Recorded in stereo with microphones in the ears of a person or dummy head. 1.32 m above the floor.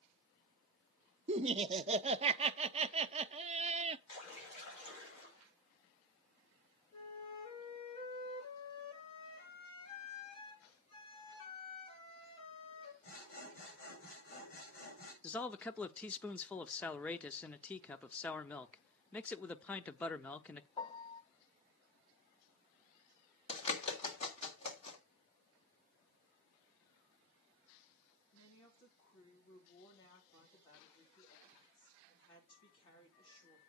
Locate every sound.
1.3 s laughter: 35° right (ahead or behind), 0.7 m
4.1 s a splash: 40° left (ahead or behind), 5 m
6.9 s a flute: 35° left (ahead or behind), 7.5 m
13.0 s sawing: 50° left (ahead or behind), 6 m
15.2 s a man speaking: 10° left (ahead or behind), 0.6 m
20.8 s a piano: 25° left (ahead or behind), 0.6 m
23.5 s a bird: 30° left (ahead or behind), 3 m
28.3 s a woman speaking: 25° left (ahead or behind), 5 m